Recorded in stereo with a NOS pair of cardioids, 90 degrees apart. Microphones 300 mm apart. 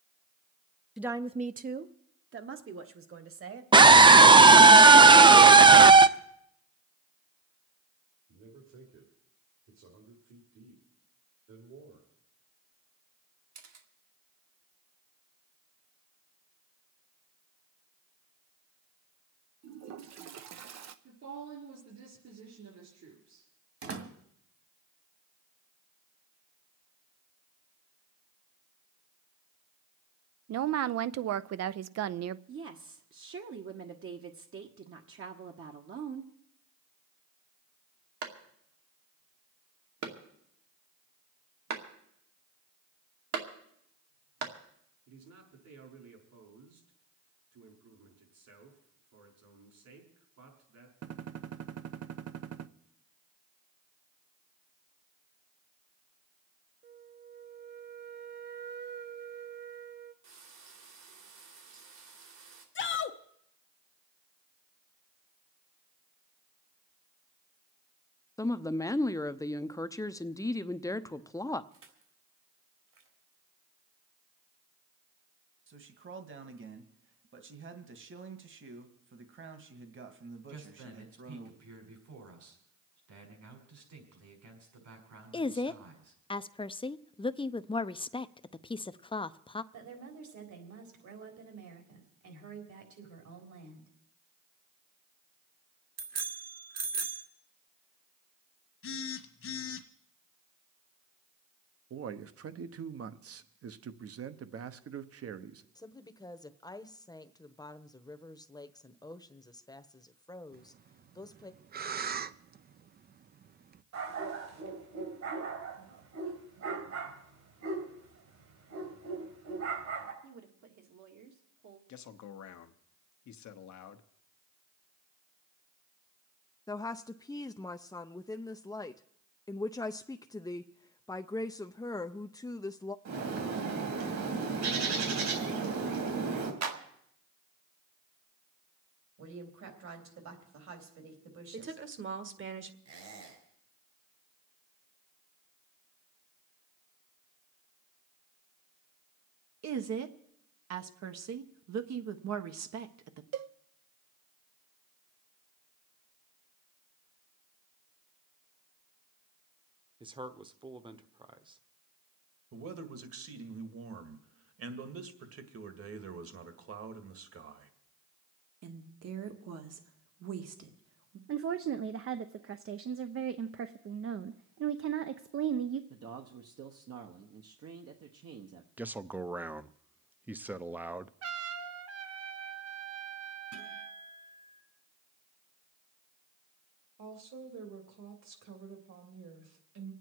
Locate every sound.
1.0 s a woman speaking: straight ahead, 0.5 m; by 3.6 s 50° right, 2 m
3.7 s a scream: 15° right, 0.9 m
8.3 s a man speaking: 65° right, 3.5 m
13.6 s a camera shutter: 60° right, 2 m
19.6 s a toilet flushing: 65° right, 1.0 m
21.1 s a woman speaking: 60° right, 4 m
23.8 s a door slam: 50° right, 2.5 m
30.5 s a woman speaking: 60° right, 0.7 m
32.5 s a woman speaking: 45° right, 1.4 m
38.2 s a clap: 70° right, 2.5 m
45.1 s a man speaking: 65° right, 5.5 m
51.0 s a gunshot: 55° right, 0.9 m
56.8 s a flute: 35° right, 1.1 m
60.2 s frying: 70° right, 3.5 m
62.8 s a shout: 40° left, 0.8 m
68.4 s a woman speaking: 10° left, 0.7 m
71.7 s crushing: 65° right, 3.5 m
75.7 s a man speaking: 40° right, 1.9 m
80.5 s a man speaking: 70° right, 6 m
85.3 s a woman speaking: 15° left, 0.6 m
89.7 s a woman speaking: 70° right, 4.5 m
96.0 s a bicycle bell: 60° right, 2.5 m
98.8 s a phone buzzing: 50° left, 1.5 m
101.9 s a man speaking: 50° right, 1.2 m
105.8 s a woman speaking: 15° left, 1.1 m
110.5 s breathing: 30° right, 0.6 m
113.9 s a dog barking: 65° right, 4 m
120.2 s a woman speaking: 65° right, 2.5 m
121.9 s a man speaking: 70° left, 1.1 m
126.7 s a woman speaking: 10° left, 0.5 m
133.1 s a bird: 60° right, 3.5 m
136.6 s a clap: 60° right, 2.0 m
139.2 s a woman speaking: 65° right, 3.5 m
141.5 s a woman speaking: 40° right, 1.6 m
142.8 s a squeak: 65° right, 5 m
149.6 s a woman speaking: 60° right, 1.2 m
153.3 s a cowbell: 60° right, 0.6 m
160.0 s a man speaking: 15° right, 1.1 m
162.5 s a man speaking: 50° right, 2 m
168.6 s a woman speaking: 60° right, 1.9 m
171.3 s a woman speaking: 45° right, 0.8 m
175.9 s a man speaking: 55° right, 1.3 m
178.8 s a man speaking: 5° right, 0.7 m
181.2 s a trumpet: 55° right, 1.4 m
183.5 s a guitar: 70° right, 6 m
187.0 s a woman speaking: 65° right, 3 m